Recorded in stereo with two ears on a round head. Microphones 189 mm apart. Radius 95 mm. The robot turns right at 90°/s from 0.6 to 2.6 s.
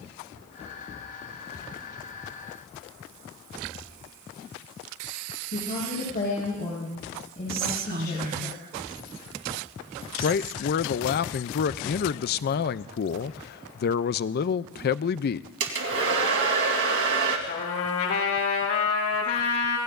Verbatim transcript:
He taught me to play on the organ in my Right where the Laughing Brook entered the Smiling Pool, there was a little pebbly beach.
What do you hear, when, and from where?
5.5 s a woman speaking: 35° left (ahead or behind), 6.5 m
7.5 s whispering: 45° right (ahead or behind), 1.6 m
10.2 s a man speaking: 50° left (ahead or behind), 0.5 m
15.6 s a hair dryer: 70° right (ahead or behind), 3 m
17.5 s a trumpet: 75° left (ahead or behind), 5 m